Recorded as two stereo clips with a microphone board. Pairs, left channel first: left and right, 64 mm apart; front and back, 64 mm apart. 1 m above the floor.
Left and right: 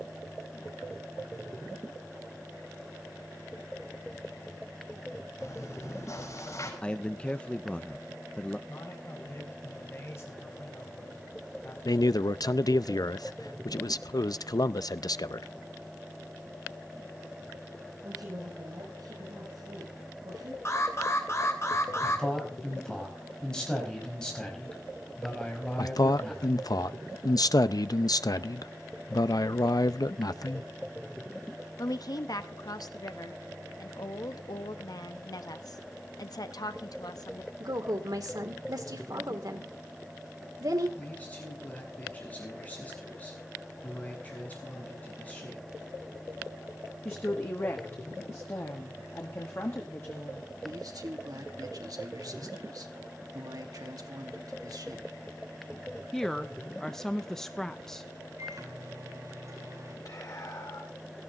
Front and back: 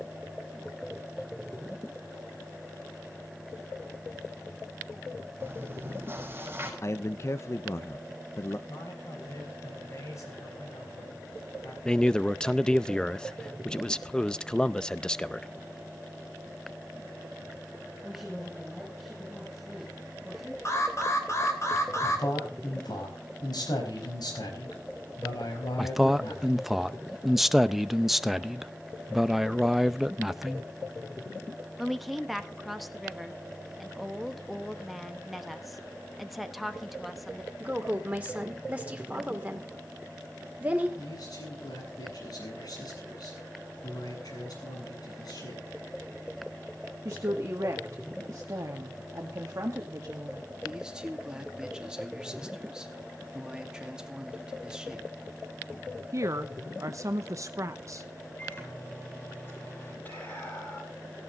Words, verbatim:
I have been carefully brought up, but lo- They knew the rotundity of the Earth, which it was supposed Columbus had discovered. Thought and thought and studied and studied, but I arrived I thought at and thought and studied and studied, but I arrived at nothing. When we came back across the river, an old, old man met us and sat talking to us on the... Go home, my son, lest you follow them. Then he... These two black bitches are your sisters, whom I have transformed into this shape. He stood erect, stern, and confronted Virginia. These two black bitches are your sisters, whom I have transformed into this shape. Here are some of the scraps.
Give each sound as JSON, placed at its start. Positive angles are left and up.
{"t": 5.4, "sound": "chewing", "azimuth_deg": 125, "distance_m": 5.0}
{"t": 6.8, "sound": "a man speaking", "azimuth_deg": 20, "distance_m": 0.7}
{"t": 8.7, "sound": "a man speaking", "azimuth_deg": 40, "distance_m": 6.0}
{"t": 11.8, "sound": "a man speaking", "azimuth_deg": 80, "distance_m": 0.6}
{"t": 18.0, "sound": "a woman speaking", "azimuth_deg": -95, "distance_m": 7.0}
{"t": 20.6, "sound": "an alarm", "azimuth_deg": 45, "distance_m": 3.0}
{"t": 22.0, "sound": "a man speaking", "azimuth_deg": 10, "distance_m": 5.5}
{"t": 25.8, "sound": "a man speaking", "azimuth_deg": 95, "distance_m": 0.7}
{"t": 31.8, "sound": "a woman speaking", "azimuth_deg": 90, "distance_m": 1.2}
{"t": 37.6, "sound": "a woman speaking", "azimuth_deg": -110, "distance_m": 2.5}
{"t": 41.0, "sound": "a man speaking", "azimuth_deg": 20, "distance_m": 8.5}
{"t": 47.0, "sound": "a woman speaking", "azimuth_deg": 140, "distance_m": 1.7}
{"t": 50.6, "sound": "a man speaking", "azimuth_deg": -100, "distance_m": 2.5}
{"t": 56.1, "sound": "a woman speaking", "azimuth_deg": 170, "distance_m": 0.9}
{"t": 58.4, "sound": "a microwave", "azimuth_deg": -60, "distance_m": 5.0}
{"t": 60.0, "sound": "whispering", "azimuth_deg": 60, "distance_m": 7.5}